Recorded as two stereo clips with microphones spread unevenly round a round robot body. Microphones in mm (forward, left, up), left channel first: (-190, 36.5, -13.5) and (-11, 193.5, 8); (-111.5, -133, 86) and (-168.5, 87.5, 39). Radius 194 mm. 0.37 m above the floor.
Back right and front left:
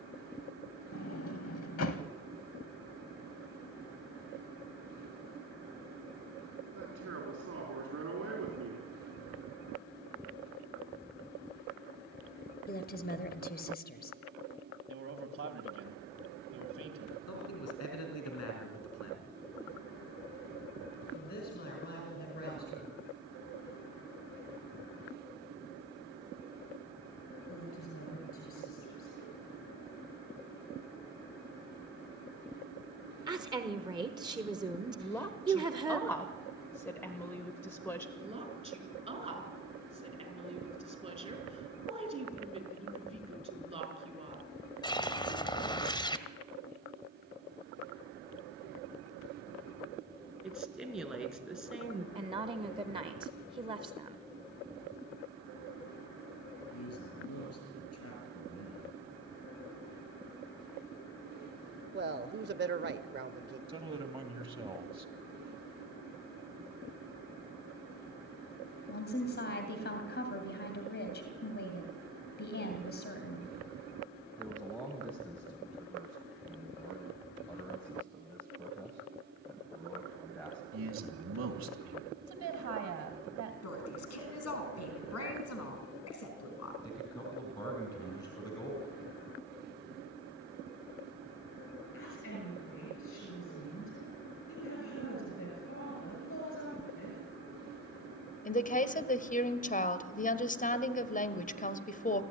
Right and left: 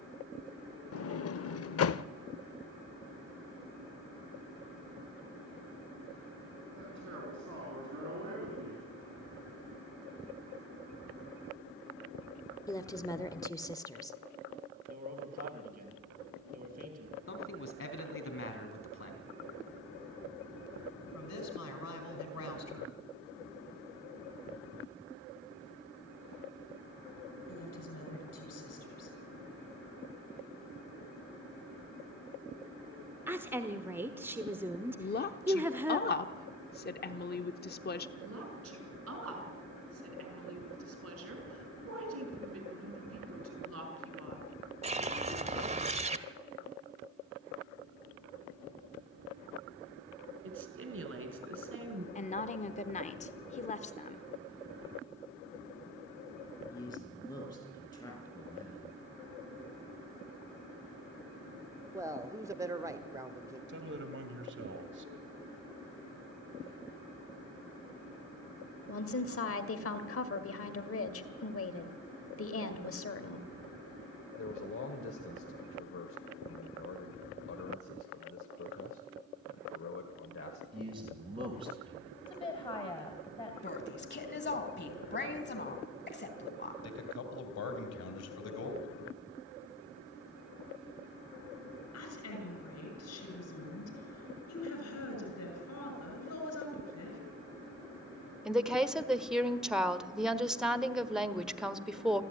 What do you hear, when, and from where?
0.9 s a sliding door: 105° right, 0.7 m
6.8 s a man speaking: 65° left, 3.5 m
12.7 s a woman speaking: 160° right, 1.4 m
14.9 s a man speaking: 65° left, 3 m
17.3 s a man speaking: 110° right, 4 m
21.1 s a man speaking: 75° right, 5 m
27.5 s a woman speaking: 85° right, 7 m
33.3 s a woman speaking: 95° left, 1.1 m
35.0 s a woman speaking: 70° right, 0.8 m
38.2 s a woman speaking: 105° left, 6 m
44.8 s a whoosh: 155° left, 1.5 m
50.4 s a woman speaking: 130° left, 4.5 m
52.1 s a woman speaking: 20° right, 0.9 m
56.7 s a man speaking: 150° right, 5.5 m
61.9 s a man speaking: 55° left, 1.1 m
63.7 s a man speaking: 110° left, 2 m
68.9 s a woman speaking: 95° right, 2 m
74.4 s a man speaking: 50° right, 1.7 m
80.7 s a man speaking: 45° left, 2.5 m
82.2 s a woman speaking: 5° left, 2 m
83.6 s a woman speaking: 120° right, 4 m
86.8 s a man speaking: 60° right, 3.5 m
91.9 s a woman speaking: 80° right, 6.5 m
98.5 s a woman speaking: straight behind, 1.5 m